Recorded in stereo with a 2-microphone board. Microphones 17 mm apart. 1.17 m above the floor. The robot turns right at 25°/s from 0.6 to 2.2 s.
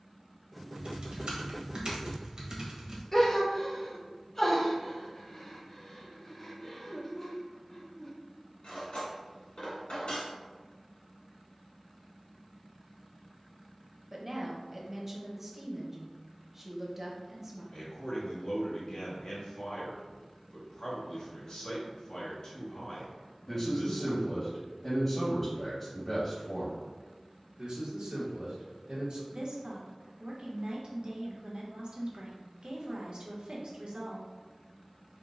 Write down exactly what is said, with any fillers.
But now, at mention of the steam engine, she looked up and I smiled. accordingly loaded again and fired, but probably from excitement fired too high. This is the This simplest, and in some respects, the best form. This is the simplest, and in some This thought, working night and day in Clement Mostyn's brain, gave rise to a fixed resolve.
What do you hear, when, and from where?
0.8 s typing on a keyboard: 70° right (ahead or behind), 1.1 m; by 3.0 s 40° right (ahead or behind), 1.1 m
3.1 s a gasp: 20° left (ahead or behind), 0.8 m
8.6 s cutlery clinking: 75° left (ahead or behind), 1.8 m
14.1 s a woman speaking: 15° right (ahead or behind), 0.9 m
17.7 s a man speaking: 50° left (ahead or behind), 1.5 m
23.5 s a man speaking: 25° left (ahead or behind), 1.4 m
27.6 s a man speaking: 65° right (ahead or behind), 1.2 m
29.3 s a woman speaking: 60° right (ahead or behind), 1.1 m